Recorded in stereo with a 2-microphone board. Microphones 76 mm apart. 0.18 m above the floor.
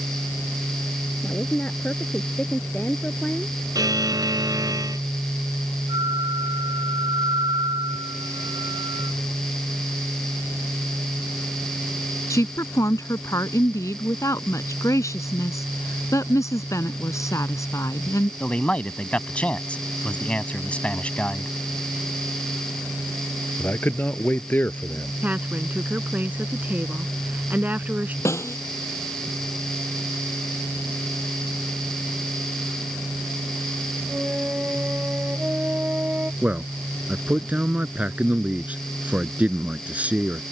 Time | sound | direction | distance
1.2 | a woman speaking | 15° left (ahead or behind) | ?
3.8 | a buzzer | 55° right (ahead or behind) | ?
5.9 | a flute | 80° right | ?
12.3 | a woman speaking | 45° left (ahead or behind) | ?
18.4 | a man speaking | 15° left (ahead or behind) | ?
23.6 | a man speaking | 25° left (ahead or behind) | ?
25.2 | a woman speaking | 20° right (ahead or behind) | ?
28.2 | a snare drum | 35° left (ahead or behind) | ?
34.1 | a flute | 20° right (ahead or behind) | ?
36.4 | a man speaking | 20° right (ahead or behind) | ?